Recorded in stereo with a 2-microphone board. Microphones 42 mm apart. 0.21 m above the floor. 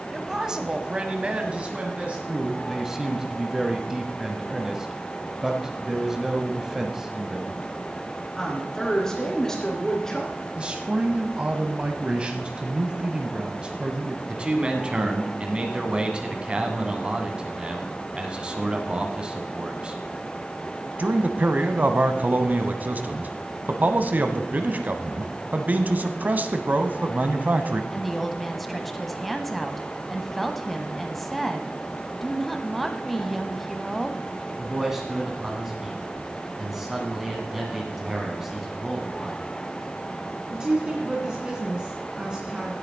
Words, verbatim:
Impossible for any man to swim this. True, they seem to be very deep and earnest, but there is no offense in them. On Thursday, Mister Woodchuck. The spring and autumn migrations to new feeding grounds are the... The two men turned and made their way to the cabin allotted to them as a sort of office of works. During the period of our colonial existence, the policy of the British government had been to suppress the growth of manufacturing. And the old man stretched his hands out and felt him and said, "Do not mock me, young hero." The boy stood upon his feet, and suddenly a deadly terror seized hold upon him. "What do you think about this business?" asked Tad.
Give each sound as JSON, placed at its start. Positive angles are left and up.
{"t": 0.1, "sound": "a woman speaking", "side_deg": -10, "distance_m": 1.3}
{"t": 2.3, "sound": "a man speaking", "side_deg": -10, "distance_m": 1.0}
{"t": 8.4, "sound": "a woman speaking", "side_deg": 15, "distance_m": 3.0}
{"t": 10.6, "sound": "a man speaking", "side_deg": -25, "distance_m": 1.0}
{"t": 14.3, "sound": "a man speaking", "side_deg": -25, "distance_m": 1.9}
{"t": 21.0, "sound": "a man speaking", "side_deg": -40, "distance_m": 1.2}
{"t": 27.9, "sound": "a woman speaking", "side_deg": 0, "distance_m": 1.1}
{"t": 34.6, "sound": "a man speaking", "side_deg": -10, "distance_m": 2.5}
{"t": 40.5, "sound": "a woman speaking", "side_deg": -20, "distance_m": 2.0}